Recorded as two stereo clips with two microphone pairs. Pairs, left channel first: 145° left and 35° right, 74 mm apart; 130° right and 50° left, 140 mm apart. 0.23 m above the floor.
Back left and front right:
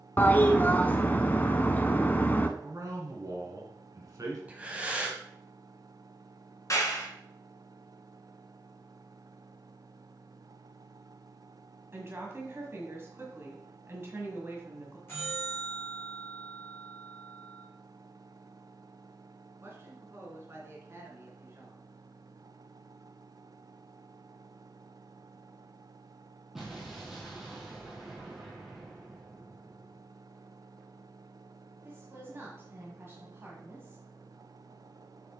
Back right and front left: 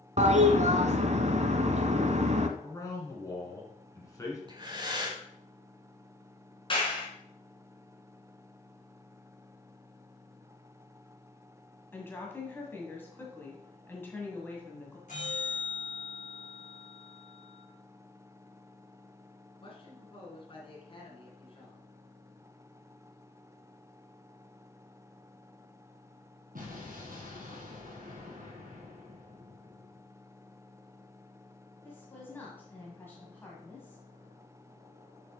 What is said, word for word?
Around the wall and face. And dropping her fingers quickly and turning away from the glass. Question proposed by the Academy of Dijon. This was not an impression of hardness.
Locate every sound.
0.2 s a toilet flushing: 80° left, 0.6 m
2.6 s a man speaking: 65° right, 2.5 m
4.5 s breathing: 25° left, 1.2 m
6.7 s a clap: 175° right, 2.5 m
11.9 s a woman speaking: 65° right, 1.8 m
15.1 s a bell: 155° right, 3.5 m
19.6 s a man speaking: 85° right, 2.5 m
26.6 s an explosion: 50° left, 1.9 m
31.8 s a woman speaking: 65° right, 1.7 m